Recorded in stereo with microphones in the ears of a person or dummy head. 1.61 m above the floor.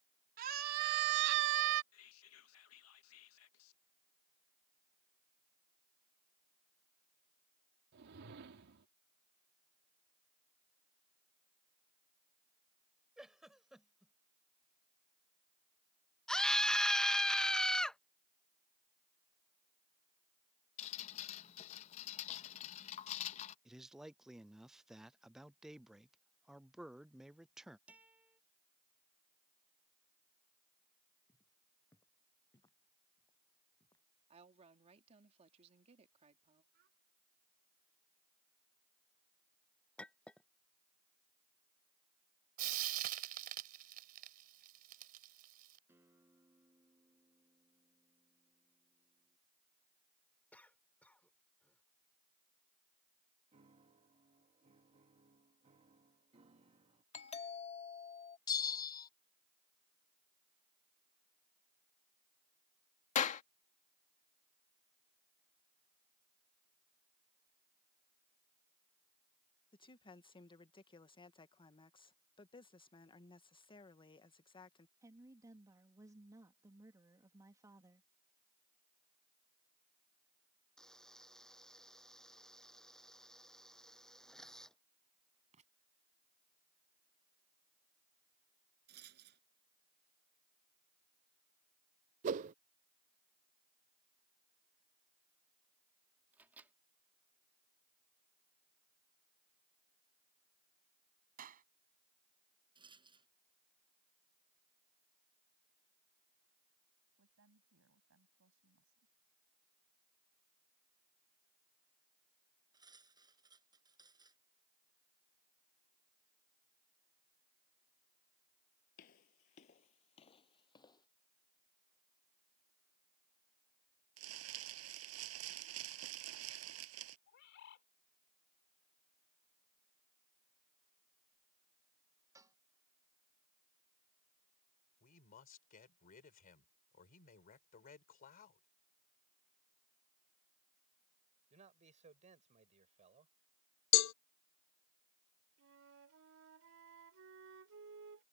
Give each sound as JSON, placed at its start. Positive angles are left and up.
{"t": 0.4, "sound": "a scream", "side_deg": -50}
{"t": 1.9, "sound": "whispering", "side_deg": 80}
{"t": 7.9, "sound": "a whoosh", "side_deg": -60}
{"t": 13.2, "sound": "a giggle", "side_deg": 0}
{"t": 16.3, "sound": "a scream", "side_deg": 5}
{"t": 20.8, "sound": "dripping", "side_deg": 35}
{"t": 23.6, "sound": "a man speaking", "side_deg": -5}
{"t": 27.9, "sound": "a guitar", "side_deg": -10}
{"t": 31.3, "sound": "footsteps", "side_deg": 15}
{"t": 34.3, "sound": "a woman speaking", "side_deg": -35}
{"t": 36.7, "sound": "a child speaking", "side_deg": -60}
{"t": 40.0, "sound": "a clink", "side_deg": 5}
{"t": 42.6, "sound": "frying", "side_deg": -45}
{"t": 45.9, "sound": "a guitar", "side_deg": -15}
{"t": 50.5, "sound": "a cough", "side_deg": 10}
{"t": 53.5, "sound": "a piano", "side_deg": -35}
{"t": 57.1, "sound": "a doorbell", "side_deg": 35}
{"t": 58.5, "sound": "a bell", "side_deg": 20}
{"t": 63.1, "sound": "a clap", "side_deg": 40}
{"t": 69.7, "sound": "a woman speaking", "side_deg": 25}
{"t": 75.0, "sound": "a woman speaking", "side_deg": -20}
{"t": 80.8, "sound": "a buzzer", "side_deg": 5}
{"t": 85.5, "sound": "writing", "side_deg": -40}
{"t": 88.9, "sound": "a rattle", "side_deg": -60}
{"t": 92.2, "sound": "a whoosh", "side_deg": -40}
{"t": 96.3, "sound": "a microwave", "side_deg": -10}
{"t": 101.4, "sound": "a clap", "side_deg": -50}
{"t": 102.8, "sound": "a rattle", "side_deg": -25}
{"t": 107.2, "sound": "a woman speaking", "side_deg": -80}
{"t": 112.7, "sound": "cutlery clinking", "side_deg": -20}
{"t": 119.0, "sound": "footsteps", "side_deg": 40}
{"t": 124.2, "sound": "crumpling", "side_deg": -85}
{"t": 127.3, "sound": "a bird", "side_deg": 60}
{"t": 132.3, "sound": "a cowbell", "side_deg": -15}
{"t": 135.0, "sound": "a man speaking", "side_deg": 45}
{"t": 141.5, "sound": "a man speaking", "side_deg": -40}
{"t": 143.9, "sound": "a cowbell", "side_deg": 65}
{"t": 145.6, "sound": "a flute", "side_deg": -75}